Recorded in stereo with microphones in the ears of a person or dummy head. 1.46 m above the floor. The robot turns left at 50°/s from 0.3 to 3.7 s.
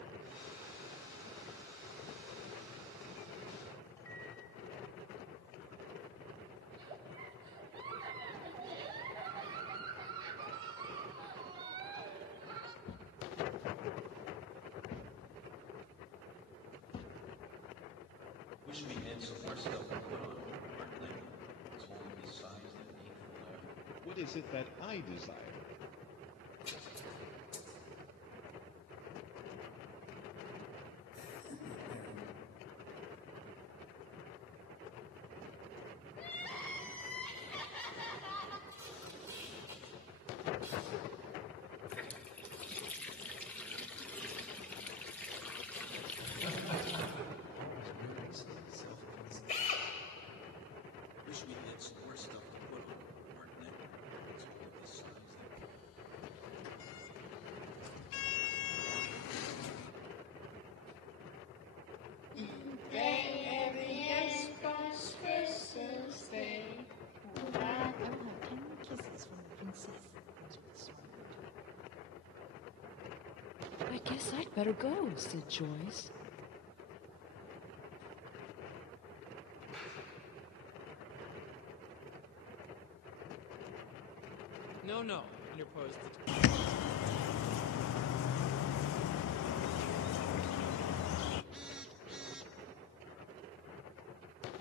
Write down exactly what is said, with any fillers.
Wish we had some more stuff to put on our thing. It's only the size that need for that. What is it that I desire? Wish we had some more stuff to put on our neck. It's only the size that Day every Xbox Christmas Day. Oh, I don't have any kisses from the princess. I guess I'd better go, said Joyce. No, no, interposed.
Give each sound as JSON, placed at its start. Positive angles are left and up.
{"t": 3.9, "sound": "a microwave", "side_deg": 10, "distance_m": 8.0}
{"t": 6.7, "sound": "a giggle", "side_deg": -25, "distance_m": 1.2}
{"t": 12.9, "sound": "a thud", "side_deg": 25, "distance_m": 1.0}
{"t": 18.6, "sound": "a man speaking", "side_deg": -5, "distance_m": 5.5}
{"t": 23.9, "sound": "a man speaking", "side_deg": 30, "distance_m": 0.7}
{"t": 26.7, "sound": "a splash", "side_deg": 30, "distance_m": 3.0}
{"t": 31.1, "sound": "laughter", "side_deg": 40, "distance_m": 8.0}
{"t": 36.2, "sound": "crying", "side_deg": 5, "distance_m": 3.5}
{"t": 38.7, "sound": "tape being pulled", "side_deg": -20, "distance_m": 6.0}
{"t": 41.9, "sound": "a running tap", "side_deg": 5, "distance_m": 1.0}
{"t": 46.2, "sound": "laughter", "side_deg": 20, "distance_m": 6.5}
{"t": 47.5, "sound": "a man speaking", "side_deg": 65, "distance_m": 5.5}
{"t": 49.5, "sound": "a drill", "side_deg": 35, "distance_m": 5.5}
{"t": 51.2, "sound": "a man speaking", "side_deg": 85, "distance_m": 3.0}
{"t": 55.6, "sound": "a sliding door", "side_deg": 65, "distance_m": 0.9}
{"t": 62.3, "sound": "singing", "side_deg": 25, "distance_m": 0.7}
{"t": 68.0, "sound": "a woman speaking", "side_deg": -40, "distance_m": 1.3}
{"t": 73.9, "sound": "a woman speaking", "side_deg": 35, "distance_m": 0.5}
{"t": 79.7, "sound": "a clap", "side_deg": -5, "distance_m": 8.5}
{"t": 84.8, "sound": "a woman speaking", "side_deg": 80, "distance_m": 0.8}
{"t": 86.3, "sound": "a bird", "side_deg": 70, "distance_m": 0.5}
{"t": 91.5, "sound": "a phone buzzing", "side_deg": -5, "distance_m": 0.6}